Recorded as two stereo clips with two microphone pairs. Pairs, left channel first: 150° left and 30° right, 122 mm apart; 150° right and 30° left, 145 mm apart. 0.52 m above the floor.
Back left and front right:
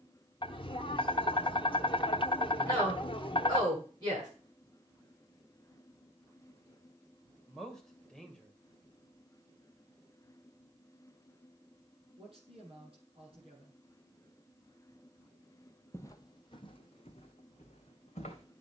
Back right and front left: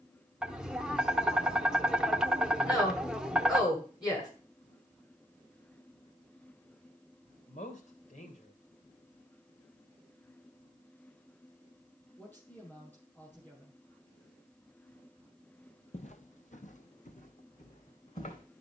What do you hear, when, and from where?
0.4 s tapping: 115° left, 0.7 m
2.6 s a woman speaking: 85° right, 9 m
7.5 s a man speaking: 125° right, 2.5 m
12.2 s a man speaking: 70° right, 8 m
15.9 s footsteps: 145° right, 0.7 m; by 18.4 s straight behind, 2.5 m